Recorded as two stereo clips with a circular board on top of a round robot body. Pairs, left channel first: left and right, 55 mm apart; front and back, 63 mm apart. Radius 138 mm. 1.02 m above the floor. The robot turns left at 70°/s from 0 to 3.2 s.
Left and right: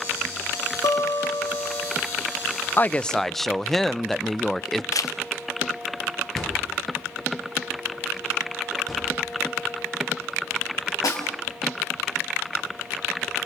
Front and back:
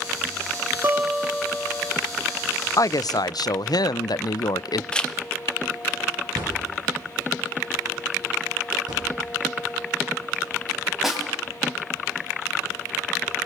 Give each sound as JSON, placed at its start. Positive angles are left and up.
{"t": 0.8, "sound": "a guitar", "azimuth_deg": 110, "distance_m": 1.4}
{"t": 2.8, "sound": "a woman speaking", "azimuth_deg": 35, "distance_m": 0.7}
{"t": 4.9, "sound": "a zipper", "azimuth_deg": 75, "distance_m": 1.4}
{"t": 6.3, "sound": "a thud", "azimuth_deg": 175, "distance_m": 8.5}
{"t": 11.0, "sound": "a snare drum", "azimuth_deg": 95, "distance_m": 4.0}